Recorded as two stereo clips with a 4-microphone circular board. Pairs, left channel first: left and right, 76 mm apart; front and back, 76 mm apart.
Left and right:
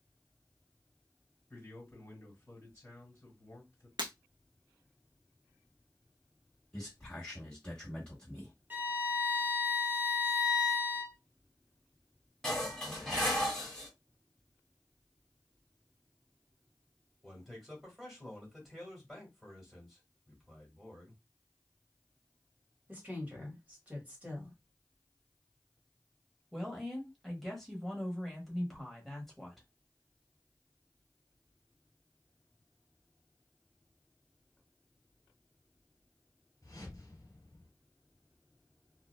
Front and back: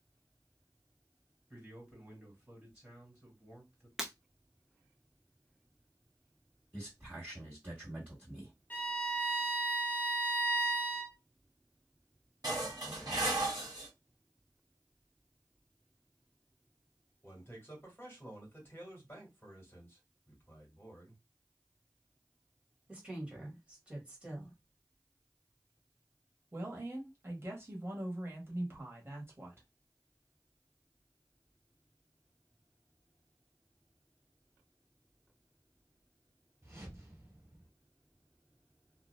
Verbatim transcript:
Through the open window floated sounds of warmth. Of... This passion is detrimental to me. One takes up a fresh loan at the Taylor's Bank, for instance, replied Morg. The stranger stood still. Well, Anne, I guess you've won over Anthony Pye, that's what.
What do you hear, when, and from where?
1.5 s a man speaking: 130° left, 1.7 m
4.0 s breaking glass: 95° right, 0.7 m
6.7 s a man speaking: 155° left, 1.6 m
8.7 s a violin: 50° right, 0.6 m
12.4 s dishes clattering: 175° left, 1.4 m
17.2 s a man speaking: 5° right, 1.5 m
22.9 s a woman speaking: 125° right, 1.2 m
26.5 s a woman speaking: 175° left, 1.0 m
36.6 s a whoosh: 130° left, 1.4 m